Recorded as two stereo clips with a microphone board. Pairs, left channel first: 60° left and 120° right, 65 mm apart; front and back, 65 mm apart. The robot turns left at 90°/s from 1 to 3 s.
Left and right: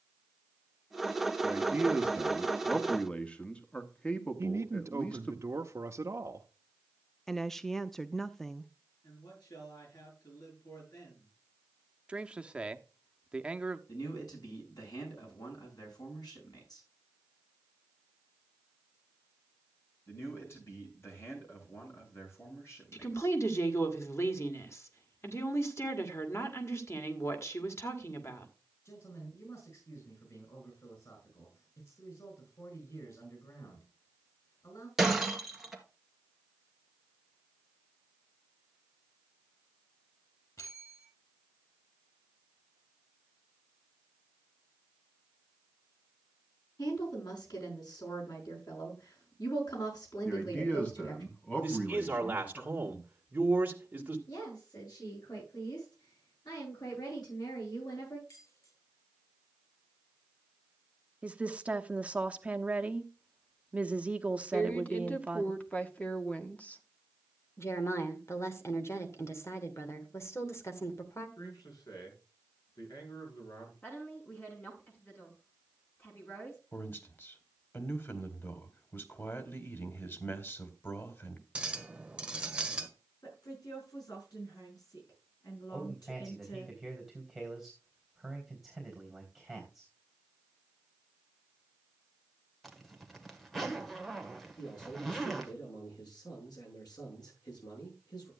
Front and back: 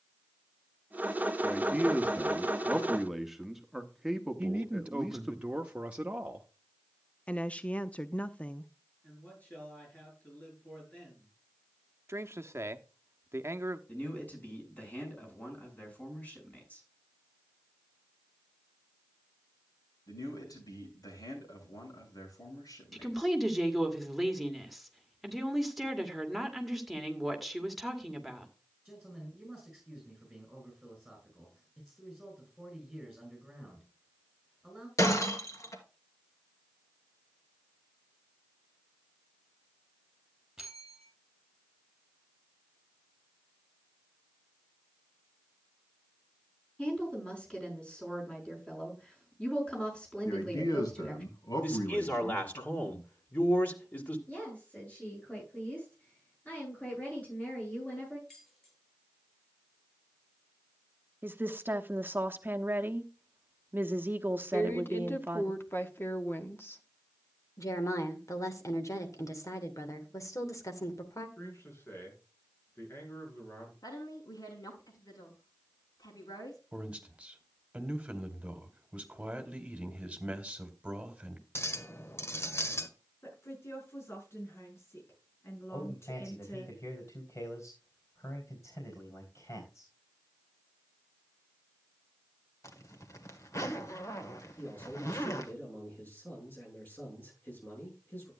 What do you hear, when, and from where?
1.4 s a man speaking: 120° right, 1.3 m; by 5.4 s 100° left, 1.3 m
4.4 s a man speaking: 120° right, 0.8 m
7.3 s a woman speaking: 15° right, 0.6 m
9.0 s a man speaking: 65° left, 7.5 m
12.1 s a man speaking: 175° left, 0.8 m
13.9 s a man speaking: 65° left, 6 m
20.1 s a man speaking: 10° left, 7.5 m
22.9 s a woman speaking: 90° left, 2 m
28.9 s a man speaking: 90° left, 6 m
35.0 s breaking glass: 35° right, 2 m
40.6 s a bell: 95° left, 3.5 m
46.8 s a woman speaking: 75° left, 6.5 m
50.2 s a man speaking: 10° right, 3.5 m
51.6 s a man speaking: 60° right, 2 m
54.3 s a woman speaking: 65° left, 9.5 m
58.3 s keys jangling: 85° left, 8.5 m
61.2 s a woman speaking: 175° right, 0.9 m
64.5 s a woman speaking: 10° left, 1.4 m
67.6 s a woman speaking: 20° left, 2.5 m
71.4 s a man speaking: 45° left, 7 m
73.8 s a woman speaking: 5° left, 7.5 m
76.7 s a man speaking: 110° left, 2 m
81.5 s a clink: 45° right, 1.3 m
83.2 s a woman speaking: 45° left, 6 m
85.7 s a man speaking: 30° right, 3.5 m
92.6 s a zipper: 30° right, 1.9 m
94.6 s a man speaking: 60° left, 8 m